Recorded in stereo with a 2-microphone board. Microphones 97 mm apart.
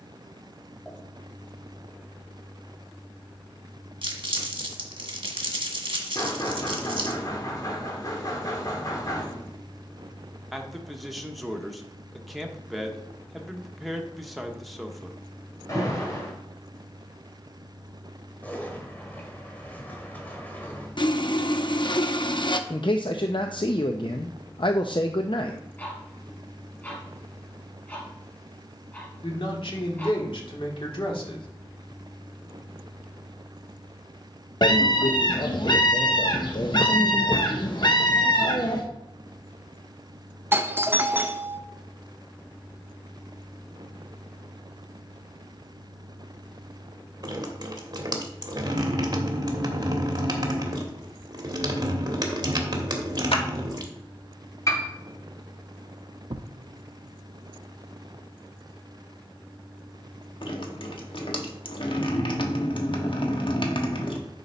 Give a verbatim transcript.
At the physician's orders, a camp bed had been prepared beside the sofa. In case I should not see you again, I will say good night. Did not she engage to make your dresses?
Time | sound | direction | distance
0.8 | a pop | 5° right (ahead or behind) | 2.5 m
4.0 | crumpling | 60° right (ahead or behind) | 1.7 m
6.2 | knocking | 40° left (ahead or behind) | 2 m
10.5 | a man speaking | centre (ahead or behind) | 1.2 m
15.7 | an alarm | 35° left (ahead or behind) | 3 m
18.4 | a zipper | 15° left (ahead or behind) | 1.9 m
21.0 | sawing | 55° left (ahead or behind) | 0.6 m
22.7 | a man speaking | 55° left (ahead or behind) | 0.5 m
25.8 | ticking | 20° left (ahead or behind) | 4 m
29.2 | a man speaking | 65° left (ahead or behind) | 2 m
34.6 | a scream | 50° left (ahead or behind) | 0.7 m
40.5 | a doorbell | 20° right (ahead or behind) | 0.7 m
47.2 | dripping | 45° right (ahead or behind) | 1.5 m
53.3 | a clap | 75° left (ahead or behind) | 1.5 m
54.7 | a piano | 35° left (ahead or behind) | 3 m
56.3 | a thud | 55° right (ahead or behind) | 0.5 m
60.4 | dripping | 60° left (ahead or behind) | 1.4 m